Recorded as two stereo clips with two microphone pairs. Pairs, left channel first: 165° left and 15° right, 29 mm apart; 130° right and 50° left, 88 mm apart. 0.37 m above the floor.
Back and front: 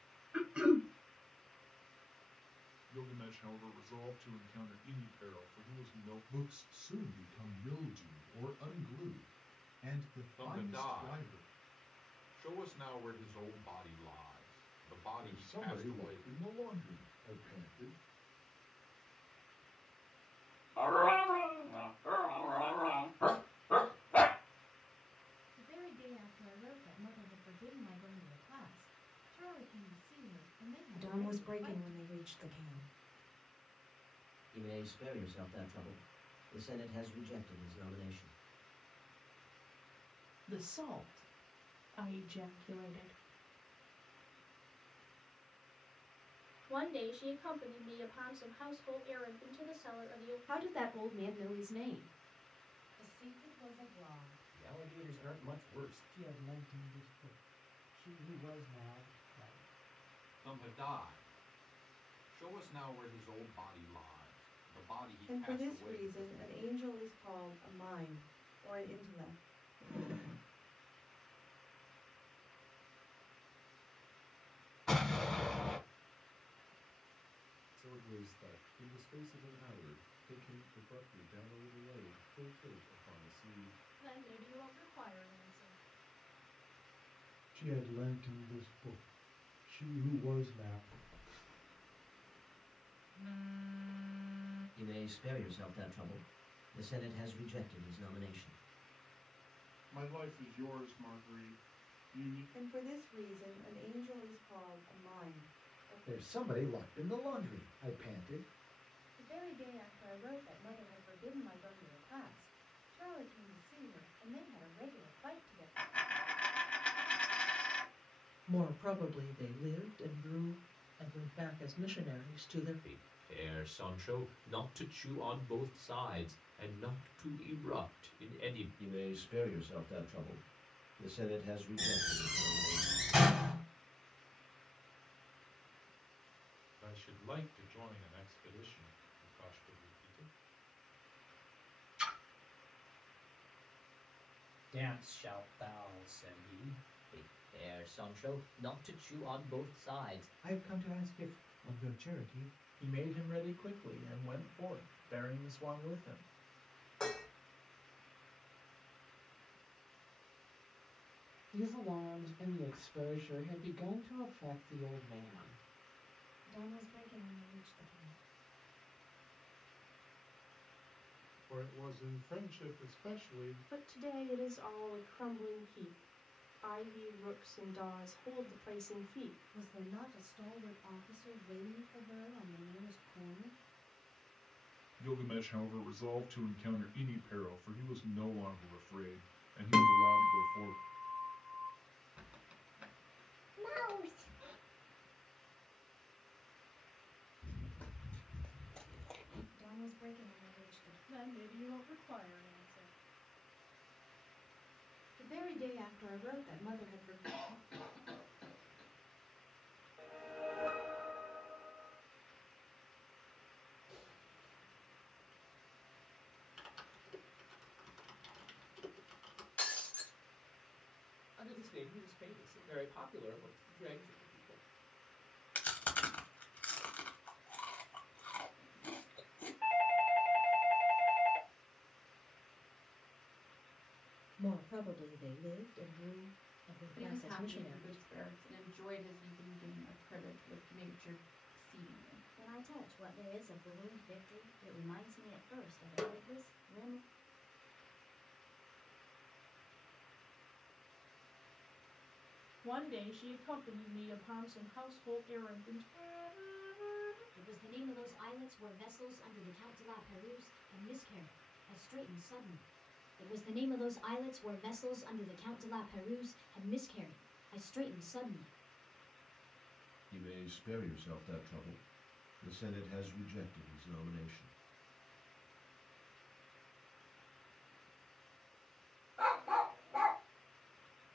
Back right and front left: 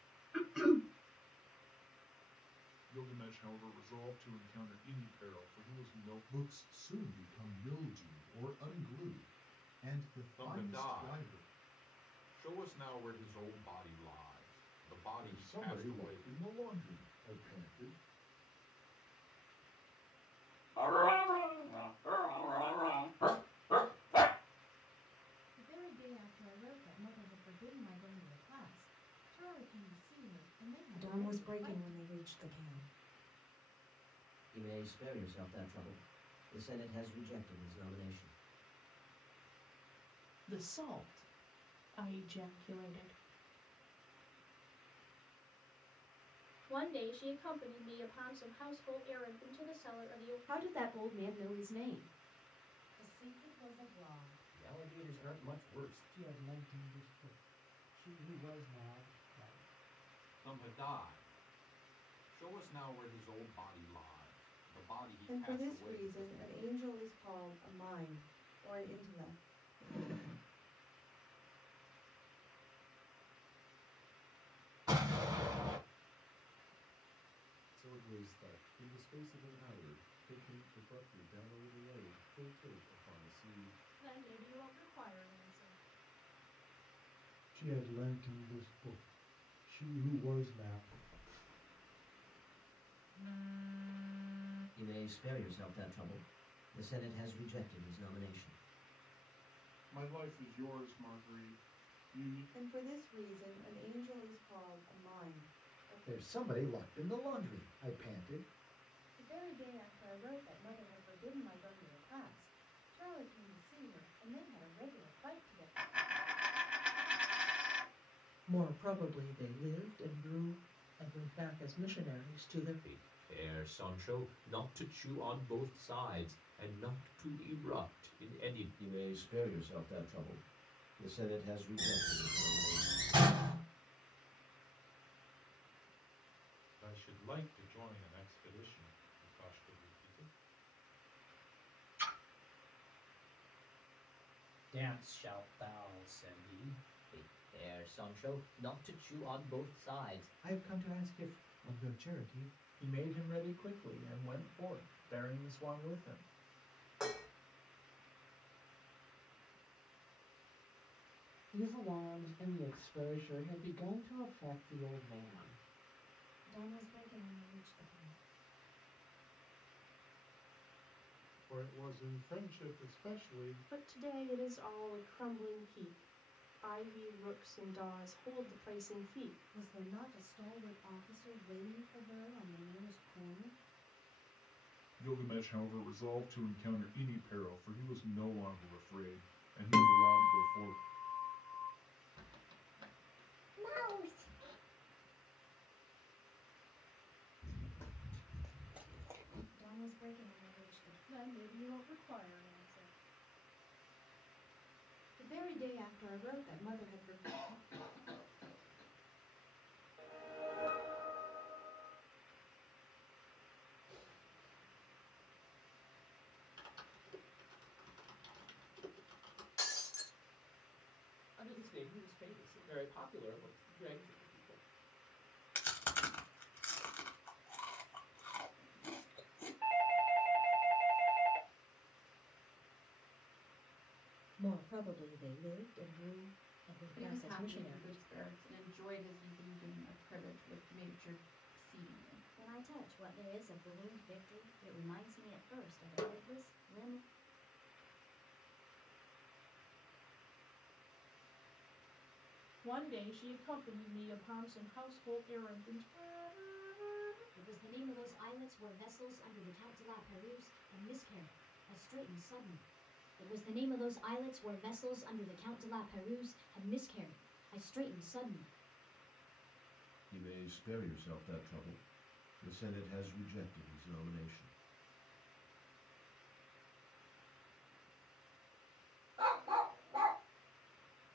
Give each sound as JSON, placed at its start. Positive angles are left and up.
{"t": 0.3, "sound": "throat clearing", "azimuth_deg": -40, "distance_m": 0.6}
{"t": 2.9, "sound": "a man speaking", "azimuth_deg": -70, "distance_m": 0.8}
{"t": 6.3, "sound": "a man speaking", "azimuth_deg": 25, "distance_m": 1.7}
{"t": 10.4, "sound": "a man speaking", "azimuth_deg": -175, "distance_m": 0.9}
{"t": 15.2, "sound": "a man speaking", "azimuth_deg": 155, "distance_m": 1.6}
{"t": 20.8, "sound": "a dog barking", "azimuth_deg": -165, "distance_m": 0.8}
{"t": 25.6, "sound": "a woman speaking", "azimuth_deg": 0, "distance_m": 1.9}
{"t": 30.9, "sound": "a woman speaking", "azimuth_deg": 45, "distance_m": 1.1}
{"t": 34.5, "sound": "a man speaking", "azimuth_deg": 40, "distance_m": 1.4}
{"t": 40.5, "sound": "a woman speaking", "azimuth_deg": -40, "distance_m": 1.2}
{"t": 46.7, "sound": "a woman speaking", "azimuth_deg": -65, "distance_m": 1.1}
{"t": 50.5, "sound": "a woman speaking", "azimuth_deg": 25, "distance_m": 0.8}
{"t": 53.0, "sound": "a woman speaking", "azimuth_deg": 55, "distance_m": 1.8}
{"t": 54.5, "sound": "a man speaking", "azimuth_deg": -85, "distance_m": 1.4}
{"t": 56.1, "sound": "a man speaking", "azimuth_deg": 50, "distance_m": 1.6}
{"t": 60.4, "sound": "a man speaking", "azimuth_deg": -100, "distance_m": 1.1}
{"t": 65.3, "sound": "a woman speaking", "azimuth_deg": 0, "distance_m": 1.7}
{"t": 69.8, "sound": "a drawer", "azimuth_deg": -45, "distance_m": 1.0}
{"t": 74.9, "sound": "an explosion", "azimuth_deg": 90, "distance_m": 0.7}
{"t": 77.8, "sound": "a man speaking", "azimuth_deg": 35, "distance_m": 1.5}
{"t": 84.0, "sound": "a woman speaking", "azimuth_deg": 145, "distance_m": 1.2}
{"t": 87.5, "sound": "a man speaking", "azimuth_deg": 10, "distance_m": 1.6}
{"t": 90.9, "sound": "a phone buzzing", "azimuth_deg": 60, "distance_m": 0.8}
{"t": 94.8, "sound": "a man speaking", "azimuth_deg": -100, "distance_m": 1.9}
{"t": 99.9, "sound": "a man speaking", "azimuth_deg": -5, "distance_m": 1.1}
{"t": 102.5, "sound": "a woman speaking", "azimuth_deg": 50, "distance_m": 1.4}
{"t": 106.1, "sound": "a man speaking", "azimuth_deg": -30, "distance_m": 1.1}
{"t": 109.2, "sound": "a woman speaking", "azimuth_deg": 5, "distance_m": 1.8}
{"t": 115.8, "sound": "a dropped coin", "azimuth_deg": 125, "distance_m": 0.5}
{"t": 118.5, "sound": "a woman speaking", "azimuth_deg": 35, "distance_m": 0.9}
{"t": 122.8, "sound": "a man speaking", "azimuth_deg": 50, "distance_m": 0.9}
{"t": 128.8, "sound": "a man speaking", "azimuth_deg": 35, "distance_m": 1.4}
{"t": 131.8, "sound": "a door slam", "azimuth_deg": 55, "distance_m": 1.4}
{"t": 136.8, "sound": "a man speaking", "azimuth_deg": -150, "distance_m": 1.0}
{"t": 142.0, "sound": "a splash", "azimuth_deg": 15, "distance_m": 0.7}
{"t": 144.7, "sound": "a man speaking", "azimuth_deg": 10, "distance_m": 1.8}
{"t": 147.1, "sound": "a man speaking", "azimuth_deg": -90, "distance_m": 0.9}
{"t": 150.4, "sound": "a man speaking", "azimuth_deg": 120, "distance_m": 1.5}
{"t": 152.8, "sound": "a man speaking", "azimuth_deg": -80, "distance_m": 1.1}
{"t": 157.0, "sound": "dishes clattering", "azimuth_deg": 125, "distance_m": 0.8}
{"t": 161.5, "sound": "a woman speaking", "azimuth_deg": -100, "distance_m": 1.0}
{"t": 166.5, "sound": "a woman speaking", "azimuth_deg": 20, "distance_m": 1.3}
{"t": 171.5, "sound": "a man speaking", "azimuth_deg": -140, "distance_m": 0.8}
{"t": 173.7, "sound": "a woman speaking", "azimuth_deg": 140, "distance_m": 0.8}
{"t": 179.5, "sound": "a woman speaking", "azimuth_deg": -10, "distance_m": 1.7}
{"t": 185.0, "sound": "a man speaking", "azimuth_deg": -130, "distance_m": 1.2}
{"t": 189.7, "sound": "a guitar", "azimuth_deg": -30, "distance_m": 0.6}
{"t": 192.2, "sound": "a squeak", "azimuth_deg": 25, "distance_m": 0.5}
{"t": 193.6, "sound": "a child speaking", "azimuth_deg": 30, "distance_m": 0.9}
{"t": 197.4, "sound": "running footsteps", "azimuth_deg": 180, "distance_m": 0.9}
{"t": 199.5, "sound": "a woman speaking", "azimuth_deg": 180, "distance_m": 1.4}
{"t": 201.1, "sound": "a woman speaking", "azimuth_deg": 10, "distance_m": 1.2}
{"t": 205.2, "sound": "a woman speaking", "azimuth_deg": -165, "distance_m": 1.2}
{"t": 207.2, "sound": "a cough", "azimuth_deg": -160, "distance_m": 1.0}
{"t": 210.0, "sound": "a whoosh", "azimuth_deg": 60, "distance_m": 0.8}
{"t": 213.9, "sound": "typing on a keyboard", "azimuth_deg": 65, "distance_m": 1.5}
{"t": 219.6, "sound": "breaking glass", "azimuth_deg": -175, "distance_m": 1.1}
{"t": 221.4, "sound": "a woman speaking", "azimuth_deg": -80, "distance_m": 0.8}
{"t": 225.6, "sound": "chewing", "azimuth_deg": 160, "distance_m": 0.5}
{"t": 229.6, "sound": "a doorbell", "azimuth_deg": 55, "distance_m": 1.2}
{"t": 234.4, "sound": "a woman speaking", "azimuth_deg": 105, "distance_m": 1.1}
{"t": 237.0, "sound": "a woman speaking", "azimuth_deg": 155, "distance_m": 1.0}
{"t": 242.4, "sound": "a woman speaking", "azimuth_deg": 135, "distance_m": 0.9}
{"t": 246.0, "sound": "a snare drum", "azimuth_deg": -95, "distance_m": 0.5}
{"t": 252.6, "sound": "a woman speaking", "azimuth_deg": -55, "distance_m": 1.1}
{"t": 255.9, "sound": "a flute", "azimuth_deg": 110, "distance_m": 0.5}
{"t": 257.4, "sound": "a woman speaking", "azimuth_deg": 10, "distance_m": 1.7}
{"t": 263.2, "sound": "a woman speaking", "azimuth_deg": 105, "distance_m": 0.9}
{"t": 270.1, "sound": "a man speaking", "azimuth_deg": 175, "distance_m": 1.5}
{"t": 279.2, "sound": "a dog barking", "azimuth_deg": 50, "distance_m": 0.9}